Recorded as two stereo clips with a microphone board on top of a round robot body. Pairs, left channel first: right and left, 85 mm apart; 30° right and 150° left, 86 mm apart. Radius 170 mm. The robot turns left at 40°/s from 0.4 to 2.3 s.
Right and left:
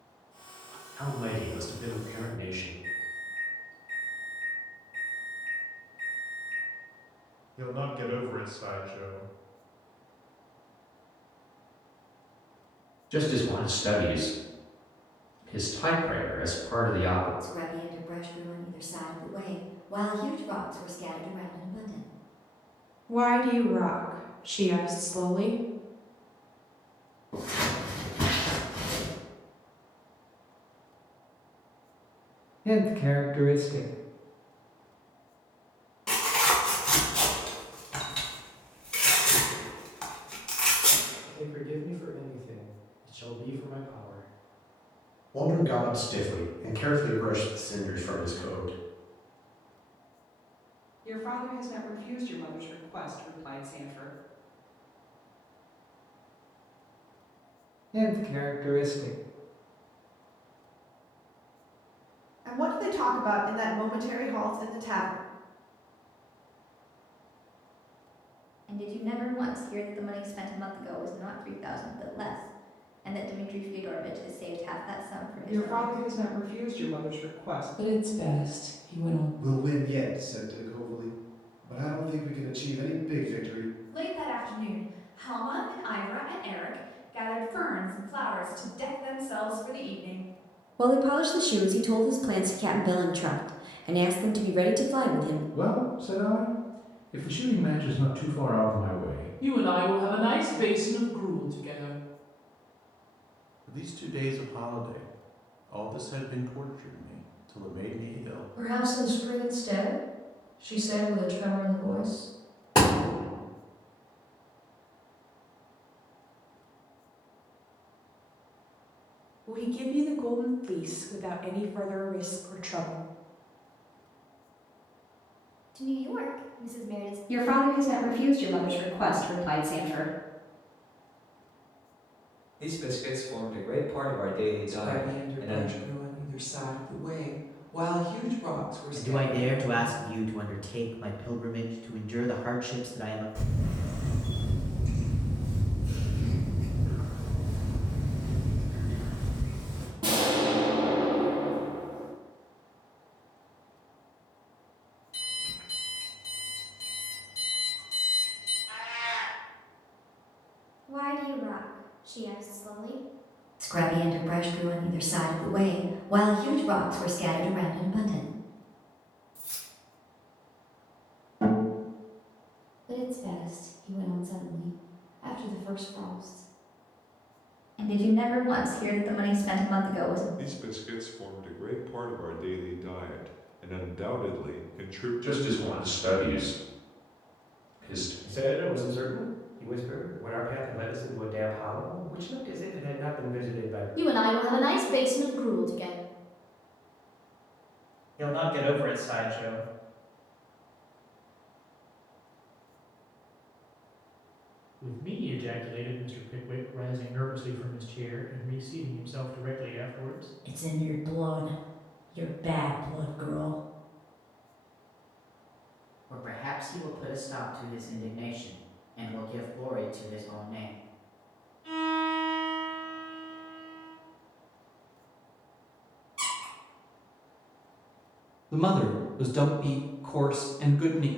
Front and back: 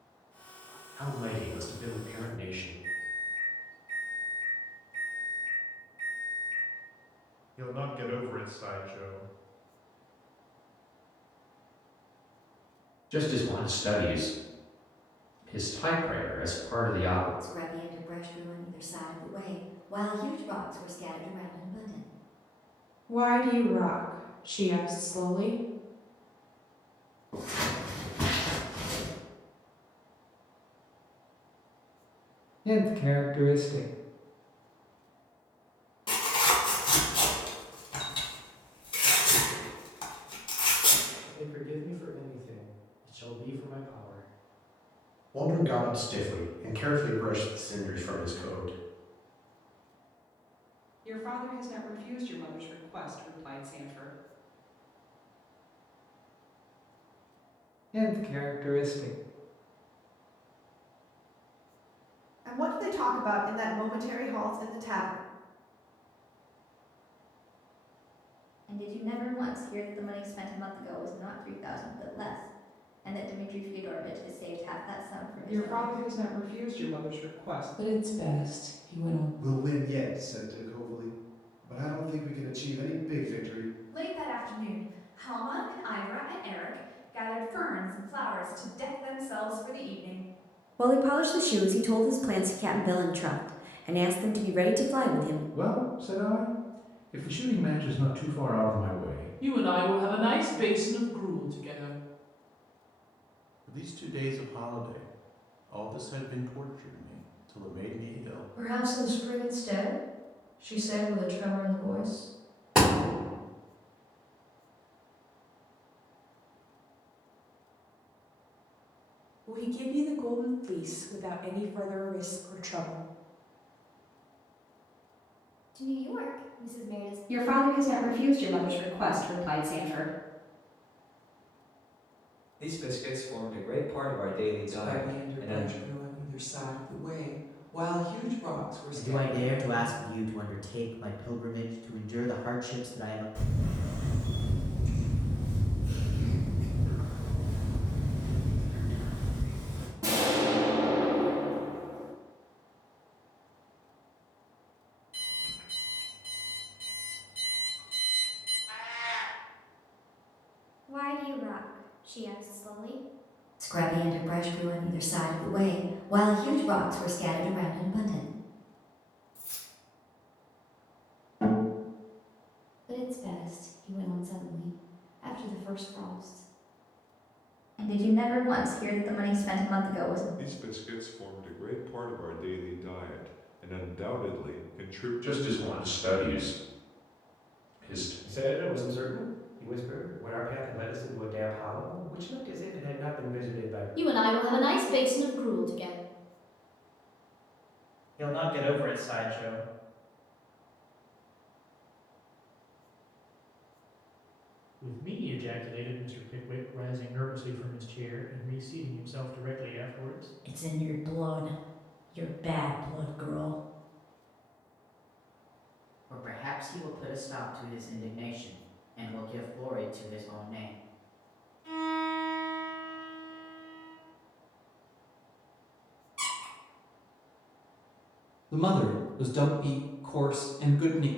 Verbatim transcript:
How mighty must have been the parent nation. He'll not get over it, Sideshow. Just as one studies his typewriter as part of the opera. Scrappy underbrush grew on either side of the way, while huge rocks were scattered around in abundance. Why do you rock? She asked slowly. Nth characteristic. If forgive me for anything, it shall be for my power. Waldron got up stiffly and carefully brushed the cinders from his coat. Your father has not refused your mother's request, replied Sanford. Nth characteristic. And what did they talk about in that momentary halt in the tavern? And did you never once hear that the money spent a month ago was not three thousand, but less, and that Dmitri Fyodorovich has saved half that sum for his Your father has not refused your mother's request. But it's best, he went on. We'll win yet, said Dick hopefully, but I don't think we can achieve any big victory. Late that afternoon, Helma and Ira and Eric gathered ferns and flowers to deck themselves for the evening. While he polished the shoes, he told his plans to Captain Bellentraut and asked them to be ready to fly with him. Well, said I, if the shooting match is not too far out of my way, you and I will have a nice basin of gruel together. For these two days of holiday, all this had been torture to me, till it made me ill. Perhaps in the spring instead, she said with a tremor in the voice. We give you the golden fleece without any further risk or trouble. To New York, Missus Meredith. Your father has not refused your mother's request, replied Sanford. These biscuits formed a great part of our daily diet. And on either side of the way, while huge rocks were scattered. Do I dare to ask you to undertake my pilgrimage, to endure the hardships that I am she asked slowly. Scrappy underbrush grew on either side of the way, while huge rocks were scattered around in abundance. But it's best, he went on suddenly, after the first frosts. And did you never once hear that the money spent a month ago was... These biscuits formed a great part of our daily diet, and undoubtedly contributed... Just as one studies his... Senator wasn't certain. He whispered, when our path led us into a damp hollow, which looked as if it had not been visited by... You and I will have a nice basin of gruel together. He'll not get over it, Sideshow. With me, ejaculated Mister Pickwick, rising nervously from his chair and reseating himself directly afterwards. It's in your blood. Your bad blood, girl. Or perhaps he will put a stop to his indignation, and will give glory to his own name. The mother was W. coarse, and good meat.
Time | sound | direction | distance
1.0 | a man speaking | 145° left | 0.8 m
2.8 | a microwave | 65° right | 1.3 m
7.6 | a man speaking | 85° left | 0.7 m
13.1 | a man speaking | 65° right | 1.4 m
17.4 | a woman speaking | 75° right | 0.9 m
23.1 | a woman speaking | straight ahead | 0.7 m
27.3 | scissors | 90° right | 1.1 m
32.6 | a man speaking | 25° right | 0.6 m
36.1 | tearing paper | 10° right | 0.5 m
41.2 | a man speaking | 95° left | 1.4 m
45.3 | a man speaking | 135° right | 1.1 m
51.0 | a woman speaking | 130° right | 1.0 m
57.9 | a man speaking | 50° left | 0.7 m
62.5 | a woman speaking | 110° left | 0.5 m
68.7 | a woman speaking | 5° left | 0.8 m
75.5 | a woman speaking | 140° left | 0.6 m
77.8 | a woman speaking | 65° right | 0.7 m
79.4 | a man speaking | 100° left | 0.7 m
83.9 | a woman speaking | 75° right | 1.2 m
90.8 | a woman speaking | 90° left | 0.5 m
95.5 | a man speaking | 105° right | 0.5 m
99.4 | a woman speaking | 130° right | 0.6 m
103.7 | a man speaking | 120° left | 0.6 m
108.6 | a woman speaking | 85° left | 1.2 m
112.8 | a thud | 130° right | 0.8 m
119.5 | a woman speaking | 160° left | 0.7 m
125.8 | a woman speaking | 5° left | 0.5 m
127.3 | a woman speaking | 145° right | 1.1 m
132.6 | a man speaking | 30° left | 1.4 m
134.7 | a woman speaking | 70° right | 1.3 m
138.9 | a man speaking | 15° right | 0.8 m
143.3 | a camera shutter | 30° left | 1.3 m
150.0 | an explosion | 105° left | 0.7 m
155.1 | an alarm clock | 145° right | 0.7 m
158.7 | a cat meowing | 75° right | 1.4 m
160.9 | a woman speaking | 90° left | 0.8 m
163.6 | a woman speaking | 10° left | 1.1 m
169.3 | keys jangling | 30° left | 1.1 m
171.4 | a guitar | 45° left | 0.8 m
172.9 | a woman speaking | 60° left | 0.9 m
177.8 | a woman speaking | 90° right | 0.6 m
180.4 | a man speaking | 20° left | 0.6 m
185.2 | a man speaking | 95° left | 1.3 m
188.2 | a man speaking | 130° left | 0.9 m
194.0 | a woman speaking | 35° right | 0.5 m
198.2 | a man speaking | 30° left | 1.4 m
204.8 | a man speaking | 145° left | 0.7 m
210.4 | a woman speaking | 60° left | 0.6 m
216.1 | a man speaking | 95° right | 0.6 m
221.6 | a violin | 85° right | 1.0 m
226.2 | a squeak | 85° left | 1.3 m
228.5 | a man speaking | 10° right | 0.6 m